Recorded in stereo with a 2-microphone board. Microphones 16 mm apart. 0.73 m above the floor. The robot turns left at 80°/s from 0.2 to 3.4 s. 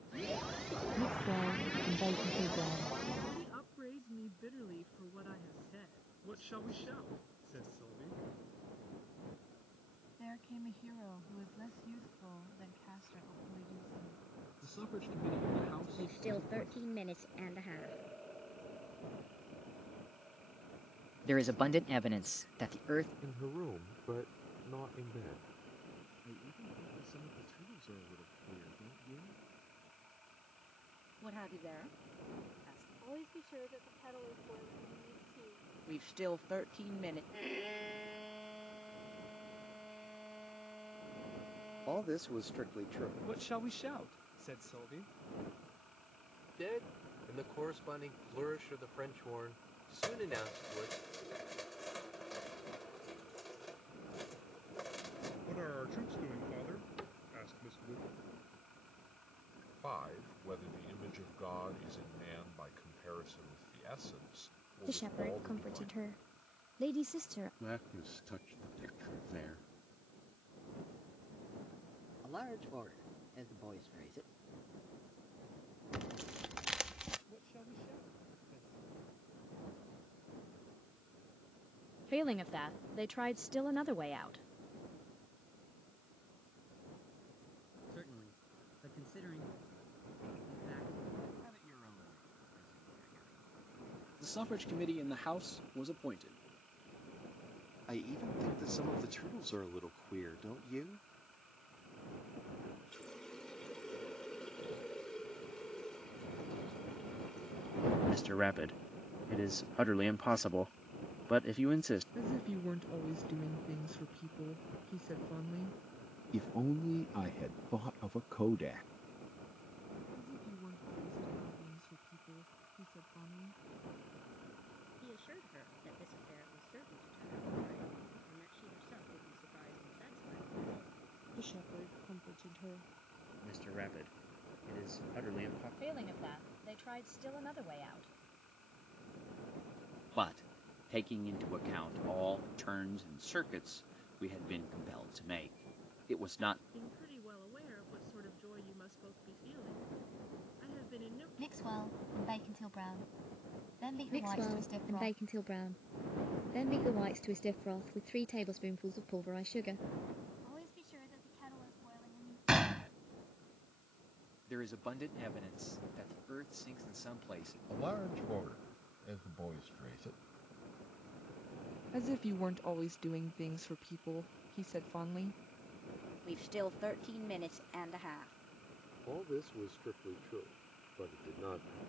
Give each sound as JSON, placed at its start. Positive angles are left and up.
{"t": 1.0, "sound": "a woman speaking", "azimuth_deg": 35}
{"t": 3.3, "sound": "a woman speaking", "side_deg": 55}
{"t": 6.2, "sound": "a man speaking", "side_deg": -25}
{"t": 10.2, "sound": "a woman speaking", "side_deg": 30}
{"t": 14.6, "sound": "a man speaking", "side_deg": 80}
{"t": 16.0, "sound": "a woman speaking", "side_deg": 45}
{"t": 17.7, "sound": "an explosion", "side_deg": -10}
{"t": 21.2, "sound": "a man speaking", "side_deg": 10}
{"t": 23.2, "sound": "a man speaking", "side_deg": -75}
{"t": 26.2, "sound": "a man speaking", "side_deg": 65}
{"t": 31.2, "sound": "a woman speaking", "side_deg": 0}
{"t": 33.0, "sound": "a woman speaking", "side_deg": -5}
{"t": 35.9, "sound": "a woman speaking", "side_deg": -55}
{"t": 37.3, "sound": "a violin", "side_deg": -10}
{"t": 41.9, "sound": "a man speaking", "side_deg": -10}
{"t": 43.2, "sound": "a man speaking", "side_deg": 20}
{"t": 46.6, "sound": "a man speaking", "side_deg": -25}
{"t": 50.0, "sound": "keys jangling", "side_deg": 5}
{"t": 55.5, "sound": "a man speaking", "side_deg": -35}
{"t": 57.0, "sound": "a cupboard door", "side_deg": -35}
{"t": 59.8, "sound": "a man speaking", "side_deg": -25}
{"t": 64.9, "sound": "a woman speaking", "side_deg": -45}
{"t": 67.6, "sound": "a man speaking", "side_deg": 55}
{"t": 72.2, "sound": "a man speaking", "side_deg": -25}
{"t": 75.9, "sound": "tearing paper", "side_deg": -50}
{"t": 77.3, "sound": "a man speaking", "side_deg": 45}
{"t": 82.1, "sound": "a woman speaking", "side_deg": -30}
{"t": 87.9, "sound": "a man speaking", "side_deg": 45}
{"t": 91.4, "sound": "a man speaking", "side_deg": -10}
{"t": 94.2, "sound": "a man speaking", "side_deg": -10}
{"t": 97.9, "sound": "a man speaking", "side_deg": 45}
{"t": 102.9, "sound": "a running tap", "side_deg": 55}
{"t": 108.0, "sound": "a man speaking", "side_deg": 20}
{"t": 112.2, "sound": "a woman speaking", "side_deg": -65}
{"t": 116.3, "sound": "a man speaking", "side_deg": 30}
{"t": 120.1, "sound": "a woman speaking", "side_deg": 60}
{"t": 125.0, "sound": "a woman speaking", "side_deg": -70}
{"t": 131.4, "sound": "a woman speaking", "side_deg": 55}
{"t": 133.4, "sound": "a man speaking", "side_deg": 50}
{"t": 135.8, "sound": "a woman speaking", "side_deg": -80}
{"t": 140.2, "sound": "a man speaking", "side_deg": -15}
{"t": 146.7, "sound": "a woman speaking", "side_deg": -15}
{"t": 151.4, "sound": "a woman speaking", "side_deg": 70}
{"t": 154.1, "sound": "a woman speaking", "side_deg": 85}
{"t": 160.4, "sound": "a woman speaking", "side_deg": -20}
{"t": 162.5, "sound": "a gunshot", "side_deg": -65}
{"t": 164.5, "sound": "a man speaking", "side_deg": 20}
{"t": 167.7, "sound": "a man speaking", "side_deg": -10}
{"t": 171.9, "sound": "a woman speaking", "side_deg": 15}
{"t": 176.2, "sound": "a woman speaking", "side_deg": -30}
{"t": 179.1, "sound": "a man speaking", "side_deg": -40}